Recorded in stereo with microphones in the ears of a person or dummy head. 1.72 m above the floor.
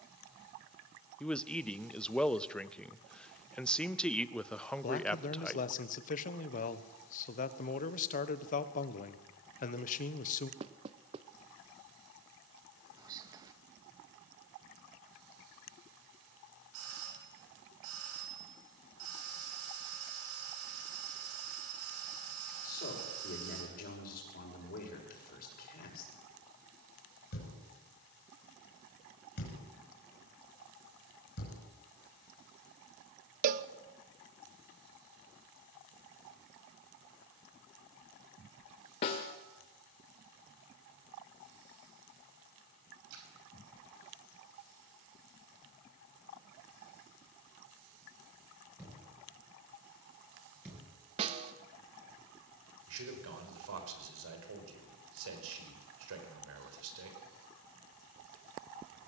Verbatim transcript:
He was eating as well as drinking, and seemed to eat with a hungry Black appetite. Black had learned his lesson sufficiently well so that the motor was started without bungling, and the machine was soon... So, he had netted Jones's quantum waiter at first cast. You should have gone to the Foxes as I told you, said she, striking the mare with a stick.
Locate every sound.
1.2 s a man speaking: 5° left (ahead or behind), 0.8 m
4.8 s a man speaking: 45° left (ahead or behind), 1.3 m
10.6 s knocking: 25° right (ahead or behind), 0.8 m
13.0 s whispering: 20° right (ahead or behind), 1.8 m
16.7 s a doorbell: 75° right (ahead or behind), 7.5 m
22.6 s a man speaking: 55° left (ahead or behind), 5.5 m
27.3 s a thud: 50° left (ahead or behind), 6 m
33.4 s a cowbell: 40° right (ahead or behind), 1.0 m
39.0 s a snare drum: 25° left (ahead or behind), 1.5 m
43.1 s a splash: 80° right, 5 m
48.8 s a thud: 5° right (ahead or behind), 9 m
51.2 s a snare drum: 30° right (ahead or behind), 2 m
52.9 s a man speaking: 75° right (ahead or behind), 6 m